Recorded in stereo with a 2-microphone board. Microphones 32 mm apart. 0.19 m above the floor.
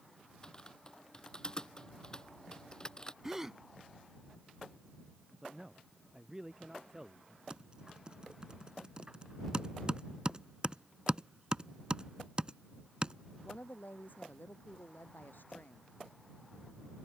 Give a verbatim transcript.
But no, I really cannot tell you. One of the ladies had a little poodle led by a string.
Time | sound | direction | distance
0.4 | typing on a keyboard | 25° left (ahead or behind) | ?
3.2 | a gasp | 15° right (ahead or behind) | ?
5.4 | a man speaking | 20° right (ahead or behind) | ?
7.5 | typing on a keyboard | 30° right (ahead or behind) | ?
13.4 | a woman speaking | 80° left | ?